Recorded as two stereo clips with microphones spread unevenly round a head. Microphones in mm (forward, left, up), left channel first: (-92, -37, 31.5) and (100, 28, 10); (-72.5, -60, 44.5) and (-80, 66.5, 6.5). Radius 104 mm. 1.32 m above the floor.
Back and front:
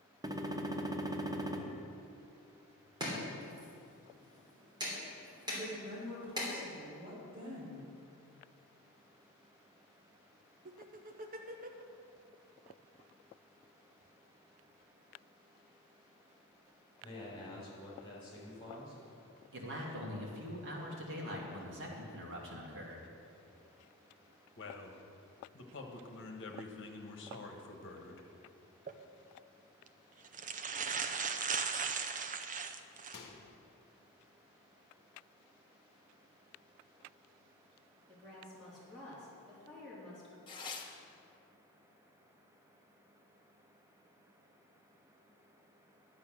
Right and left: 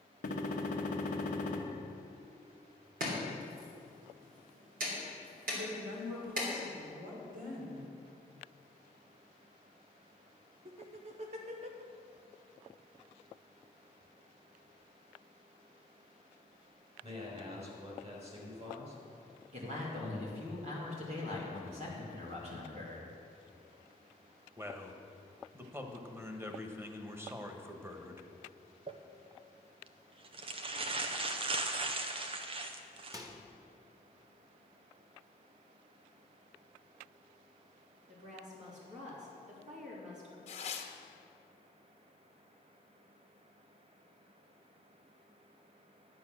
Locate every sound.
0.2 s a gunshot: 50° right, 1.1 m
3.0 s chopping: 90° left, 3 m
5.5 s a woman speaking: 85° left, 4 m
10.7 s laughter: 65° left, 0.7 m
17.0 s a man speaking: 130° left, 4.5 m
19.5 s a man speaking: 50° left, 2.5 m
24.6 s a man speaking: 165° left, 1.6 m
28.9 s crumpling: 65° left, 0.6 m
33.1 s a microwave: 160° left, 1.4 m
38.1 s a woman speaking: 110° left, 3 m
40.5 s tearing paper: 95° right, 1.1 m